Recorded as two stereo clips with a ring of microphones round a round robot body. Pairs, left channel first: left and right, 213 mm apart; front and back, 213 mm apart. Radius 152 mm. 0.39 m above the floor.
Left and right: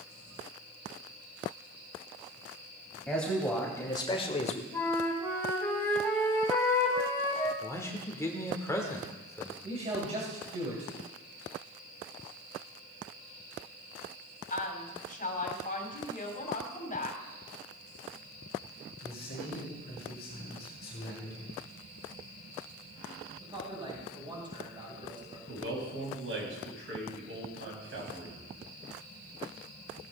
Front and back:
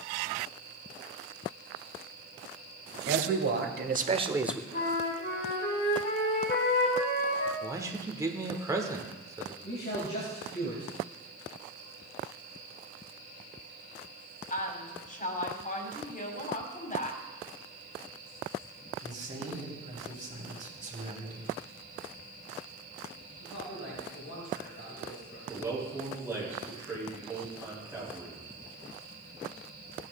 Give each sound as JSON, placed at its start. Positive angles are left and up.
{"t": 3.1, "sound": "a man speaking", "azimuth_deg": 175, "distance_m": 1.9}
{"t": 4.7, "sound": "a flute", "azimuth_deg": 10, "distance_m": 2.5}
{"t": 7.6, "sound": "a man speaking", "azimuth_deg": 135, "distance_m": 1.2}
{"t": 9.6, "sound": "a man speaking", "azimuth_deg": -40, "distance_m": 2.5}
{"t": 14.5, "sound": "a woman speaking", "azimuth_deg": 45, "distance_m": 2.0}
{"t": 19.0, "sound": "a man speaking", "azimuth_deg": 130, "distance_m": 3.0}
{"t": 23.4, "sound": "a man speaking", "azimuth_deg": -25, "distance_m": 6.0}
{"t": 25.5, "sound": "a man speaking", "azimuth_deg": -100, "distance_m": 3.5}